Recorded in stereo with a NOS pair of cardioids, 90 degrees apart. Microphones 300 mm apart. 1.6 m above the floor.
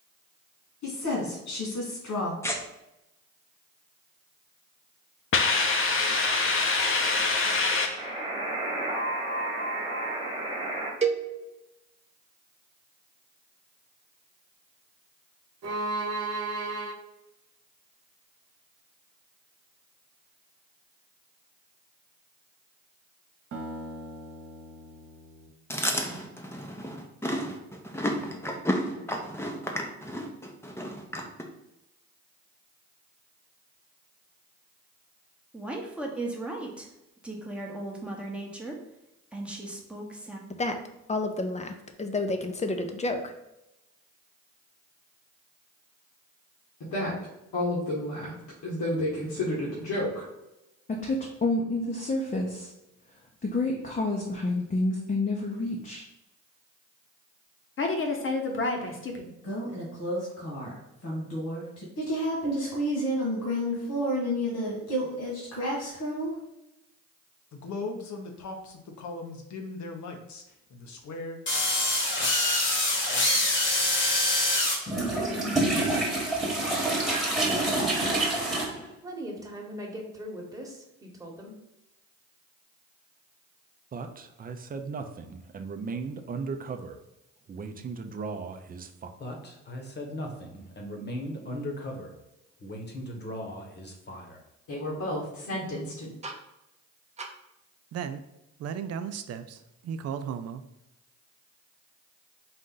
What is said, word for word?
He says she's a straw. Whitefoot is right, declared Old Mother Nature, and she spoke sound. At that, all of them laughed, as though they considered it a joke. At that, all of them laughed, as though they considered it a joke. I touch only the surface, the great cause behind things I never reach. Try to get a sight of the bride by stooping. Go in a closed car, from door to... Did you happen to squeeze in on the ground floor near the gilt-edged grass kernel? The globes on the tops of the columns dim their lights, and the square... Plenty of time when I get through with this, he told them. But I said nothing and remained undercover, waiting to draw his fire. But I said nothing and remained undercover, waiting to draw his fire. They were both sentenced to... Then, letting down the steps, he called Homo.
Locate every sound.
0.8 s a woman speaking: 70° left, 2 m
2.4 s tearing paper: 10° left, 0.7 m
5.3 s a hiss: 40° left, 0.8 m
8.0 s a buzzer: 15° right, 1.4 m
11.0 s a cowbell: 20° right, 1.2 m
15.6 s a violin: 55° right, 1.0 m
23.5 s a guitar: 50° right, 1.1 m
25.7 s chewing: 10° left, 0.6 m
35.5 s a woman speaking: 5° right, 0.9 m
40.5 s a woman speaking: 25° left, 0.6 m
46.8 s a woman speaking: 70° left, 1.4 m
50.9 s a woman speaking: 25° left, 0.7 m
57.8 s a woman speaking: 40° left, 1.0 m
59.4 s a woman speaking: 60° left, 1.6 m
62.0 s a woman speaking: 65° left, 1.8 m
67.5 s a man speaking: 65° left, 0.9 m
71.5 s a drill: 40° left, 1.2 m
74.9 s a toilet flushing: straight ahead, 1.2 m
79.0 s a woman speaking: 10° right, 1.2 m
83.9 s a man speaking: 30° right, 0.6 m
89.2 s a man speaking: 35° left, 1.1 m
94.7 s a woman speaking: 70° left, 1.5 m
96.2 s ticking: 25° right, 0.6 m
97.9 s a man speaking: 55° right, 0.5 m